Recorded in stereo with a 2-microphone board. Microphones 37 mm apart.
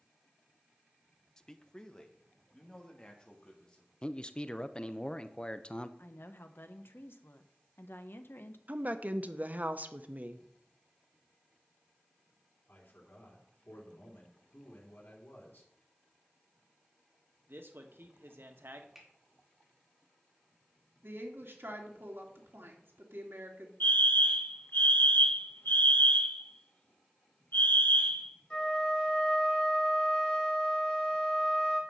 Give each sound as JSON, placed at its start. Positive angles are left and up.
{"t": 1.4, "sound": "a man speaking", "side_deg": 15, "distance_m": 0.8}
{"t": 4.0, "sound": "a man speaking", "side_deg": 25, "distance_m": 0.7}
{"t": 6.0, "sound": "a woman speaking", "side_deg": 75, "distance_m": 1.0}
{"t": 8.7, "sound": "a woman speaking", "side_deg": -45, "distance_m": 0.9}
{"t": 12.7, "sound": "a man speaking", "side_deg": 55, "distance_m": 3.0}
{"t": 17.5, "sound": "a man speaking", "side_deg": -75, "distance_m": 1.4}
{"t": 18.9, "sound": "a finger snap", "side_deg": -5, "distance_m": 3.0}
{"t": 21.0, "sound": "a woman speaking", "side_deg": -75, "distance_m": 2.5}
{"t": 23.8, "sound": "a fire alarm", "side_deg": 70, "distance_m": 2.0}
{"t": 28.5, "sound": "a flute", "side_deg": 25, "distance_m": 4.5}